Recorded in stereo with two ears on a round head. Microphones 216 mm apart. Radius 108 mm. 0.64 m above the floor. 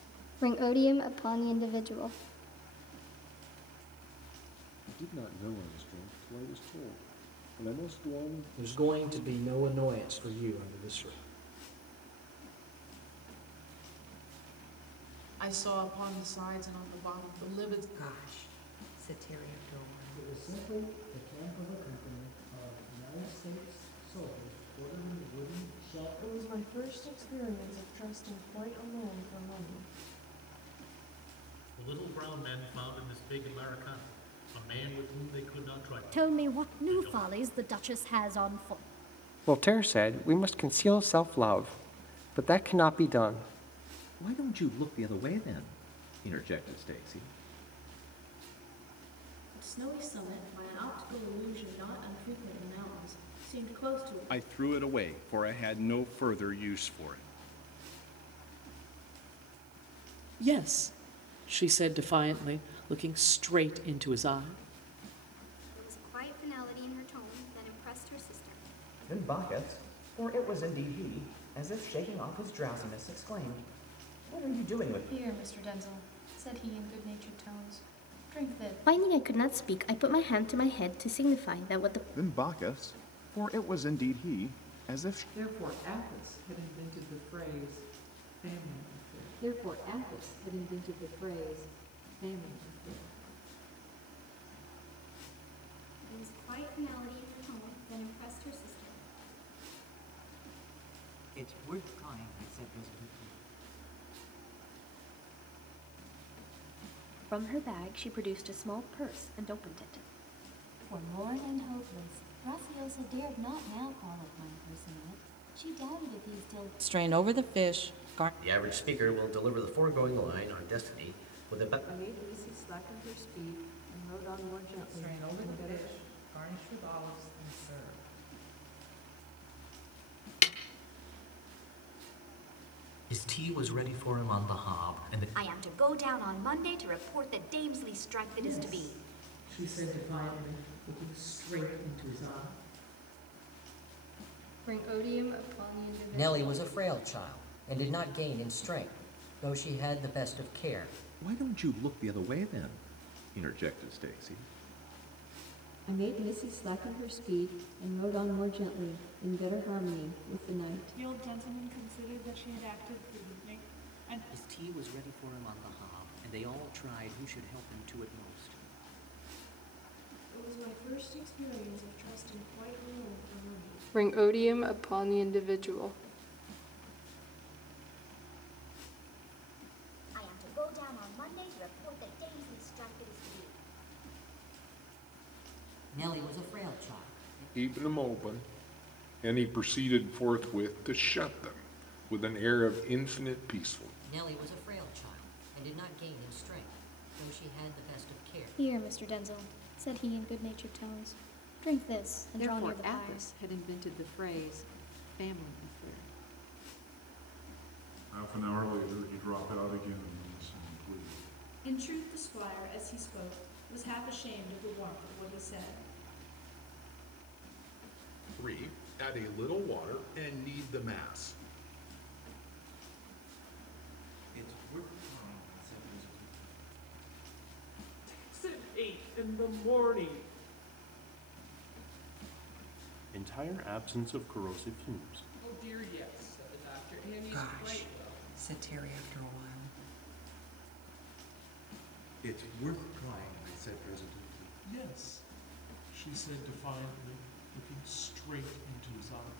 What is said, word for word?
bring odium upon the individual. I did not know I was drunk till I was told, and I must go on. There's going to be no annoyance for you under this roof. I saw upon the sides and on the bottom the livid. Gosh, Soteria Door. It was simply the camp of a company of United States soldiers quartered in the wooden shelter. It was my first experience of trusting quite alone for a moment. The little brown men found in this big Americana, a man with whom they could not trifle. Tell me what new follies the Duchess has on foot. Voltaire said we must conceal self-love, but that cannot be done. Why don't you look the other way then? Interjected Stacy. The snowy summit, by an optical illusion not unfrequent in mountains, seemed close to it. I threw it away, for I had no further use for it. Yes, she said defiantly, looking straight into his eye. There was a quiet finality in her tone that impressed her sister. Then Bucket, for it was indeed he, as if shaking off his drowsiness, exclaimed, "What are you doing with me?" "Here, Mister Denzel," said he in good-natured tones. "Drink this." Finding I could not speak, I put my hand to my head to signify that what the... Then Bacchus, for it was indeed he, as if... Therefore Athos had invented the phrase, family affair. Therefore Athos had invented the phrase, family affair. There was a quiet finality in her tone that impressed her sister. "It's worth trying," I said resolutely. From her bag, she produced a small purse and opened it. Forlorn and hopeless, Graciosa dared not now call upon Percinet. She doubted if he still... Strain over the fish. Gar the average speaker will deliver the foregoing line on destiny with a... I made Lucy slacken her speed and rode on more gently. Strain over the fish, garnish with olives, and serve. His tea was ready for him on the hob, and the... I am to go down on Monday to report the Damesley strike that yes, is to be. She said defiantly, looking straight into his eye. Bring odium upon the individual. Nellie was a frail child, and did not gain in strength, though she had the best of care. Why don't you look the other way then? Interjected Stacy. I made Missy slacken her speed and rode on more gently, in better harmony with the night. The old gentleman considered that she had acted prudently, and his tea was ready for him on the hob, and they all tried who should help him to it most. It was my first experience of trusting quite alone for money. Bring odium upon the individual. I am to go down on Monday to report the Damesley strike that is to be. Nellie was a frail child. Keep them open, and he proceeded forthwith to shut them with an air of infinite peacefulness. Nellie was a frail child, and did not gain in strength, though she had the best of care. Here, Mister Denzel, said he in good-natured tones. Drink this, and draw near the fire. Therefore Athos had invented the phrase, family affair. Half an hour later, he dropped out again and listened completely. In truth, the squire, as he spoke, was half ashamed of the warmth of what he said. Three, add a little water and knead the mass. It's worth trying, said Elizabeth. Takes at eight in the morning. Entire absence of corrosive fumes. Oh dear, yes, said the doctor. Annie's Gosh, said Terry after a while. It's worth trying, I said resolutely. Yes, she said defiantly, looking straight into his eye.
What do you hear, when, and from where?
0.4 s a woman speaking: 20° left (ahead or behind), 1.1 m
4.9 s a man speaking: 25° left (ahead or behind), 1.1 m
8.6 s a man speaking: 35° right (ahead or behind), 1.6 m
15.4 s a woman speaking: 70° right (ahead or behind), 3 m
17.9 s a woman speaking: 60° left (ahead or behind), 2 m
20.1 s a man speaking: 20° left (ahead or behind), 6.5 m
26.2 s a woman speaking: 15° left (ahead or behind), 3.5 m
31.8 s a man speaking: 60° left (ahead or behind), 7.5 m
36.1 s a woman speaking: 30° right (ahead or behind), 0.8 m
39.5 s a man speaking: 5° left (ahead or behind), 0.6 m
44.2 s a man speaking: 45° left (ahead or behind), 1.0 m
49.5 s a woman speaking: 75° right (ahead or behind), 10 m
54.3 s a man speaking: 40° left (ahead or behind), 0.7 m
60.4 s a woman speaking: 30° right (ahead or behind), 1.0 m
65.8 s a woman speaking: 65° left (ahead or behind), 2 m
69.1 s a man speaking: 10° left (ahead or behind), 2.5 m
75.1 s a woman speaking: centre (ahead or behind), 4.5 m
78.9 s a woman speaking: 45° left (ahead or behind), 1.1 m
82.2 s a man speaking: 15° left (ahead or behind), 0.6 m
85.3 s a woman speaking: 10° right (ahead or behind), 7.5 m
89.4 s a woman speaking: 20° right (ahead or behind), 6.5 m
96.1 s a woman speaking: 25° left (ahead or behind), 8 m
101.3 s a man speaking: 5° right (ahead or behind), 5 m
107.3 s a woman speaking: 5° right (ahead or behind), 1.3 m
110.9 s a woman speaking: 20° right (ahead or behind), 4 m
116.8 s a woman speaking: 25° right (ahead or behind), 0.7 m
118.4 s a man speaking: 70° right (ahead or behind), 3 m
121.9 s a woman speaking: 10° left (ahead or behind), 6.5 m
124.9 s a woman speaking: 50° right (ahead or behind), 3 m
130.4 s a snare drum: 30° left (ahead or behind), 1.0 m
133.1 s a man speaking: 70° left (ahead or behind), 3 m
135.3 s a woman speaking: 65° right (ahead or behind), 2 m
138.4 s a woman speaking: 45° right (ahead or behind), 9.5 m
144.7 s a woman speaking: 50° right (ahead or behind), 3.5 m
146.1 s a man speaking: 15° left (ahead or behind), 2.5 m
151.2 s a man speaking: 45° right (ahead or behind), 0.8 m
155.9 s a woman speaking: 20° right (ahead or behind), 7 m
161.0 s a woman speaking: 30° right (ahead or behind), 4.5 m
164.3 s a man speaking: 40° right (ahead or behind), 1.9 m
170.3 s a woman speaking: 35° left (ahead or behind), 7.5 m
173.9 s a woman speaking: centre (ahead or behind), 1.2 m
180.1 s a woman speaking: 15° left (ahead or behind), 3.5 m
185.9 s a man speaking: 10° right (ahead or behind), 4.5 m
187.6 s a man speaking: 5° left (ahead or behind), 1.4 m
194.1 s a man speaking: 70° right (ahead or behind), 2.5 m
198.6 s a woman speaking: 25° left (ahead or behind), 1.3 m
202.4 s a woman speaking: 55° left (ahead or behind), 1.1 m
208.1 s a man speaking: 85° right, 9 m
211.6 s a woman speaking: 30° left (ahead or behind), 8.5 m
218.4 s a man speaking: 40° left (ahead or behind), 2.5 m
224.3 s a man speaking: 80° right, 10 m
228.1 s a woman speaking: 55° left (ahead or behind), 1.7 m
233.1 s a man speaking: 10° right (ahead or behind), 1.5 m
235.4 s a woman speaking: 40° left (ahead or behind), 6.5 m
237.3 s a woman speaking: 50° right (ahead or behind), 3 m
242.2 s a man speaking: 45° left (ahead or behind), 8 m
244.7 s a woman speaking: 30° left (ahead or behind), 5 m